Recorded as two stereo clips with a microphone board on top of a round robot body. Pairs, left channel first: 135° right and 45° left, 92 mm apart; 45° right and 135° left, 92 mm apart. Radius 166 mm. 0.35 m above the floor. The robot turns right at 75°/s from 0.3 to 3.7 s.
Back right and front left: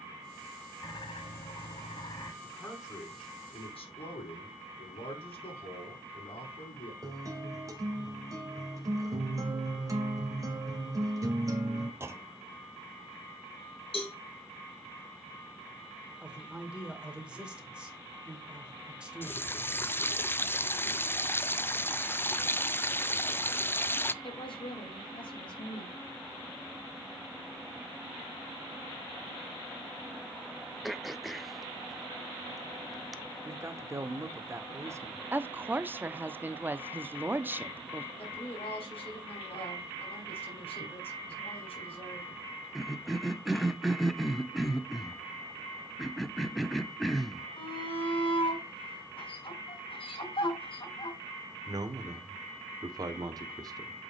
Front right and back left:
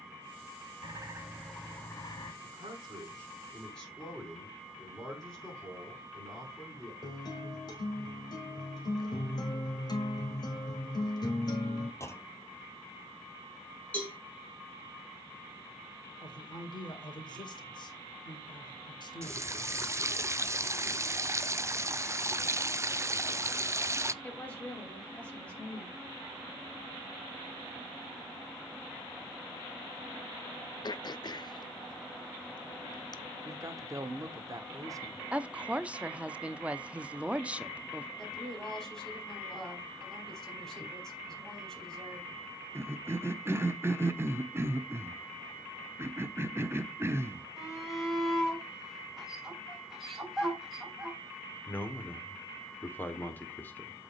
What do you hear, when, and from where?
0.8 s a bird: 175° left, 0.8 m; by 2.3 s 75° right, 0.8 m
2.4 s a man speaking: 130° left, 5 m; by 6.9 s 135° right, 5 m
7.0 s a guitar: 5° right, 1.9 m
12.0 s a clunk: straight ahead, 1.2 m
13.9 s a cowbell: 120° right, 3.5 m
16.2 s a man speaking: 30° right, 2.5 m
19.2 s a running tap: 170° left, 0.5 m
24.2 s a woman speaking: 120° right, 3 m
30.8 s throat clearing: 45° right, 0.6 m
33.5 s a man speaking: 95° left, 1.2 m
35.3 s a woman speaking: 80° left, 0.8 m
38.2 s a woman speaking: 130° right, 5 m
42.8 s a cough: 135° left, 1.0 m
47.6 s a shout: 140° right, 4.5 m
51.7 s a man speaking: 20° left, 1.4 m